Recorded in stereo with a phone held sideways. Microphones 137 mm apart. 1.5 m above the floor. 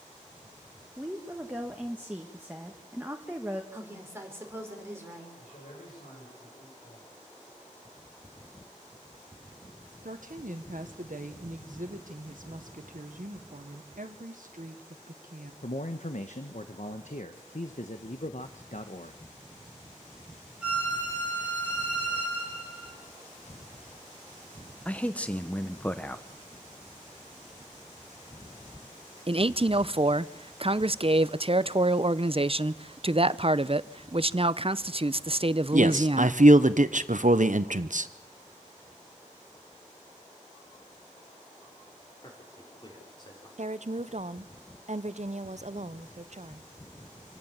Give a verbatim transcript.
"We will go and see," he said, and off they rode. Oh yes, I suppose that is right. D'Artagnan passed the day in exhibiting his musketeer's uniform in every street of the camp. For more information or to volunteer, please visit LibriVox dot org. I hate seeing women put out. In eighteen oh four, Congress gave a territorial organization to that part of it, which now constitutes the state of Louisiana. Yes, I feel the ditch before the entrance. Carriage moved on, and Virginia was alone with her charge.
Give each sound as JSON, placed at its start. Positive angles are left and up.
{"t": 1.0, "sound": "a woman speaking", "side_deg": -15, "distance_m": 1.4}
{"t": 3.7, "sound": "a woman speaking", "side_deg": -15, "distance_m": 5.0}
{"t": 5.4, "sound": "a man speaking", "side_deg": 75, "distance_m": 8.0}
{"t": 10.0, "sound": "a woman speaking", "side_deg": -80, "distance_m": 1.3}
{"t": 15.6, "sound": "a man speaking", "side_deg": 60, "distance_m": 1.1}
{"t": 20.6, "sound": "a violin", "side_deg": -10, "distance_m": 6.5}
{"t": 24.9, "sound": "a man speaking", "side_deg": 10, "distance_m": 0.8}
{"t": 29.3, "sound": "a man speaking", "side_deg": -45, "distance_m": 0.6}
{"t": 35.7, "sound": "a man speaking", "side_deg": -70, "distance_m": 0.8}
{"t": 42.2, "sound": "a man speaking", "side_deg": 35, "distance_m": 5.0}
{"t": 43.6, "sound": "a woman speaking", "side_deg": -60, "distance_m": 0.7}